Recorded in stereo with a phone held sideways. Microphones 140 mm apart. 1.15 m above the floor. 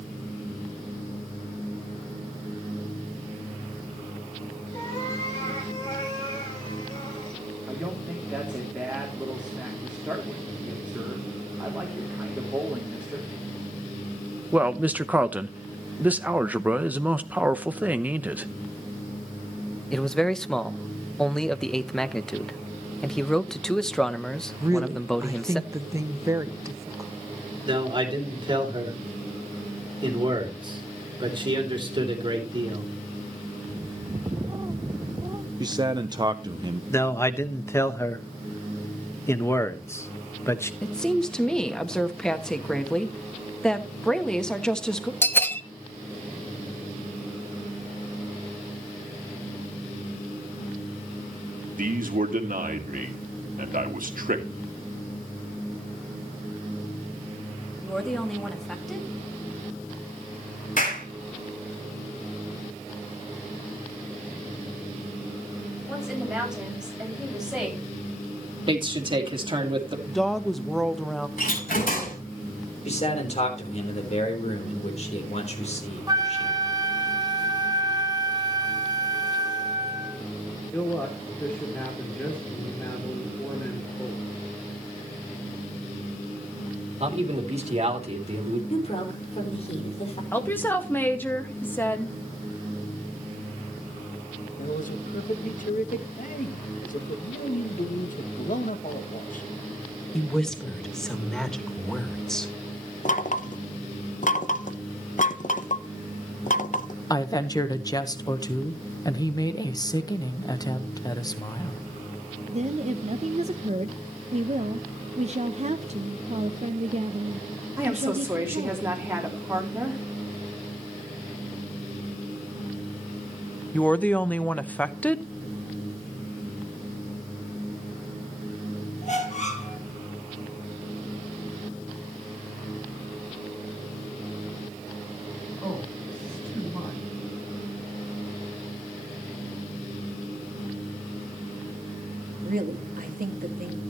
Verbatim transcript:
I don't think that's a bad little snack to start with, sir. I like your kind of bowling, mister. Well, Mister Carlton, this algebra is the most powerful thing, ain't it? It was very small, only of the eighth magnitude, and he wrote to two astronomers, really? One of them Bodhi himself. I think the thing very difficult. No, I didn't tell her in words, but she understood a great deal. You sat and talked to him. No, I didn't tell her in words, but she... It seems to me, observed Patsy gravely, that Brayley's are just as good... These were denied me, and I was tricked. You're the only one affected? Once in the mountains, and he was safe. Bates should take his turn with the... dog was whirled around. She sat and talked to him in the very room in which she had once received her sheep. You know what? This should happen just when Madeline's born and cold. Not even the bestiality of the illusion. You broke from the heat of the fire. Help yourself, Major, he said. It was a perfectly terrific thing, as if a million balloons had blown up all at once. He whispered some magical words. I ventured a jest or two, and he made a sickening attempt at a smile. Then, if nothing has occurred, we will, we shall have to call a friendly gathering. I am so sorry she has not had a partner. You're the only one affected? Really, I think the thing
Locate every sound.
4.7 s a cat meowing: 20° left (ahead or behind), 10 m; by 7.4 s 35° left (ahead or behind), 12 m
7.7 s a man speaking: 10° right (ahead or behind), 3 m
14.5 s a man speaking: 10° right (ahead or behind), 0.8 m
19.9 s a man speaking: 5° left (ahead or behind), 0.7 m
24.6 s a woman speaking: 20° right (ahead or behind), 1.2 m
27.6 s a man speaking: 35° right (ahead or behind), 3 m
33.7 s a bird: 30° right (ahead or behind), 0.7 m
35.6 s a man speaking: 30° right (ahead or behind), 0.6 m
36.9 s a man speaking: 20° left (ahead or behind), 1.0 m
40.8 s a woman speaking: 5° left (ahead or behind), 1.1 m
45.2 s a bell: 15° left (ahead or behind), 0.9 m
51.8 s a man speaking: 75° right (ahead or behind), 2 m
57.8 s a woman speaking: centre (ahead or behind), 2.5 m
60.8 s a clap: 75° left (ahead or behind), 4 m
65.9 s a woman speaking: 5° right (ahead or behind), 8.5 m
68.7 s a man speaking: 35° right (ahead or behind), 3 m
70.1 s a woman speaking: centre (ahead or behind), 0.9 m
71.4 s a door slam: 85° left, 6 m
72.8 s a man speaking: 50° left (ahead or behind), 4 m
76.1 s a flute: 30° right (ahead or behind), 2.5 m
80.7 s a man speaking: 15° left (ahead or behind), 2.5 m
87.0 s a man speaking: 50° right (ahead or behind), 2.5 m
88.7 s a woman speaking: 45° left (ahead or behind), 4 m
90.3 s a woman speaking: 15° left (ahead or behind), 1.9 m
94.6 s a man speaking: 70° left (ahead or behind), 1.8 m
100.1 s a woman speaking: 5° left (ahead or behind), 1.8 m
103.0 s knocking: 65° left (ahead or behind), 0.9 m
107.1 s a woman speaking: 25° left (ahead or behind), 1.1 m
112.5 s a woman speaking: 50° right (ahead or behind), 0.7 m
117.8 s a woman speaking: 15° right (ahead or behind), 3.5 m
123.7 s a woman speaking: 10° left (ahead or behind), 0.8 m
129.0 s a squeak: 60° left (ahead or behind), 2 m
135.6 s a man speaking: 10° left (ahead or behind), 8 m
142.4 s a woman speaking: 85° right, 1.8 m